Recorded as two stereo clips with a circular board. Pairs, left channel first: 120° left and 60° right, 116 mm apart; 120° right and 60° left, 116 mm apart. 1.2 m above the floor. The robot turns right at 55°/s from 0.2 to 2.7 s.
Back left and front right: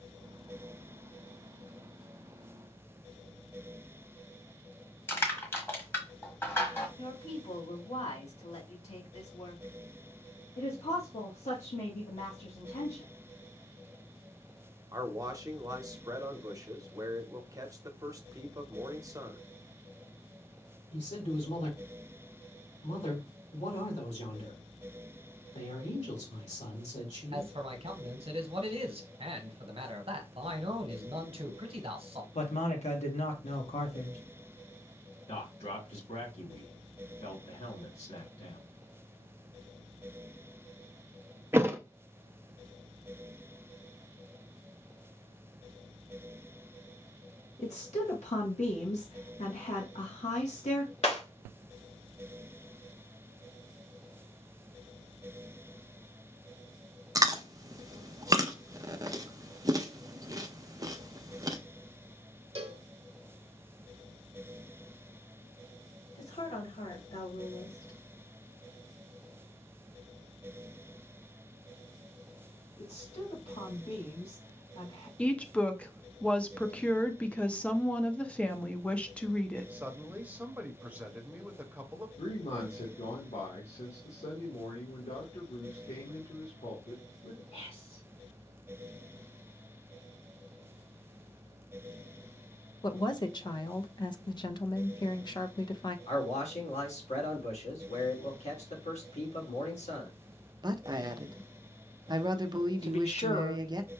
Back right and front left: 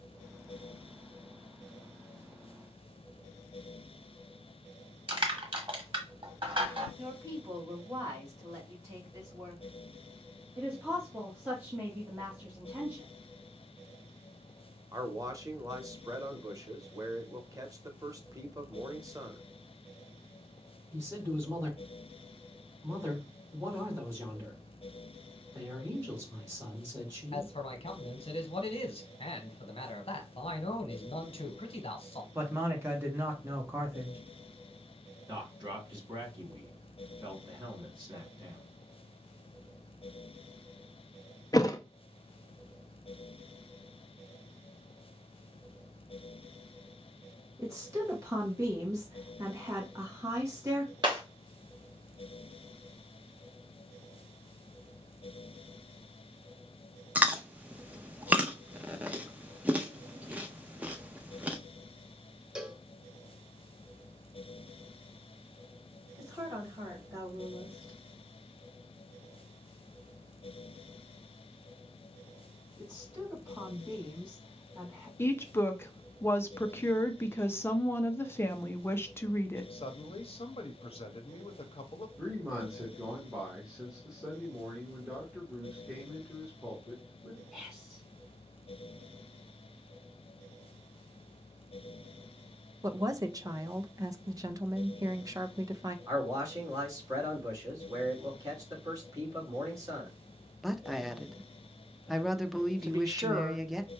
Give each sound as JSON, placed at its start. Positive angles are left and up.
{"t": 5.1, "sound": "crushing", "azimuth_deg": 60, "distance_m": 1.4}
{"t": 7.0, "sound": "a woman speaking", "azimuth_deg": 120, "distance_m": 2.5}
{"t": 10.6, "sound": "a woman speaking", "azimuth_deg": 130, "distance_m": 1.3}
{"t": 14.9, "sound": "a man speaking", "azimuth_deg": 0, "distance_m": 0.9}
{"t": 20.9, "sound": "a man speaking", "azimuth_deg": 125, "distance_m": 3.5}
{"t": 27.3, "sound": "a man speaking", "azimuth_deg": -90, "distance_m": 1.1}
{"t": 32.3, "sound": "a man speaking", "azimuth_deg": 125, "distance_m": 1.3}
{"t": 35.3, "sound": "a man speaking", "azimuth_deg": 110, "distance_m": 2.5}
{"t": 41.5, "sound": "a thud", "azimuth_deg": -110, "distance_m": 0.5}
{"t": 47.6, "sound": "a woman speaking", "azimuth_deg": 120, "distance_m": 0.9}
{"t": 51.0, "sound": "breaking glass", "azimuth_deg": 105, "distance_m": 1.2}
{"t": 57.1, "sound": "chewing", "azimuth_deg": -15, "distance_m": 0.5}
{"t": 62.5, "sound": "a cowbell", "azimuth_deg": -25, "distance_m": 0.6}
{"t": 66.2, "sound": "a woman speaking", "azimuth_deg": 115, "distance_m": 2.5}
{"t": 72.8, "sound": "a woman speaking", "azimuth_deg": 125, "distance_m": 3.5}
{"t": 75.2, "sound": "a woman speaking", "azimuth_deg": -170, "distance_m": 0.6}
{"t": 79.7, "sound": "a man speaking", "azimuth_deg": -135, "distance_m": 0.8}
{"t": 82.2, "sound": "a man speaking", "azimuth_deg": 145, "distance_m": 1.3}
{"t": 87.5, "sound": "whispering", "azimuth_deg": 145, "distance_m": 3.5}
{"t": 92.8, "sound": "a woman speaking", "azimuth_deg": 100, "distance_m": 0.5}
{"t": 96.1, "sound": "a man speaking", "azimuth_deg": 120, "distance_m": 1.9}
{"t": 100.6, "sound": "a man speaking", "azimuth_deg": -30, "distance_m": 0.5}
{"t": 102.8, "sound": "a woman speaking", "azimuth_deg": 115, "distance_m": 0.8}